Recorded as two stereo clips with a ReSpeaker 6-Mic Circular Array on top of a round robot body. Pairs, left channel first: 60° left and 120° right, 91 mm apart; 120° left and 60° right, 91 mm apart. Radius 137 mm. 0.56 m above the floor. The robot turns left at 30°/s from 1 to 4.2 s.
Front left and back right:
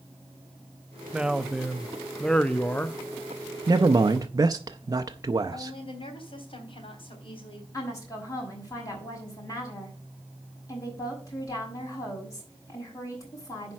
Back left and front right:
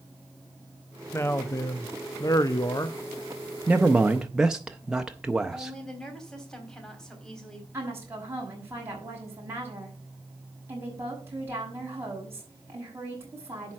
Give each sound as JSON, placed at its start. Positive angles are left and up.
{"t": 1.1, "sound": "a man speaking", "azimuth_deg": 165, "distance_m": 0.8}
{"t": 3.7, "sound": "a man speaking", "azimuth_deg": -120, "distance_m": 0.8}
{"t": 5.5, "sound": "a woman speaking", "azimuth_deg": 40, "distance_m": 3.5}
{"t": 7.7, "sound": "a woman speaking", "azimuth_deg": 5, "distance_m": 6.0}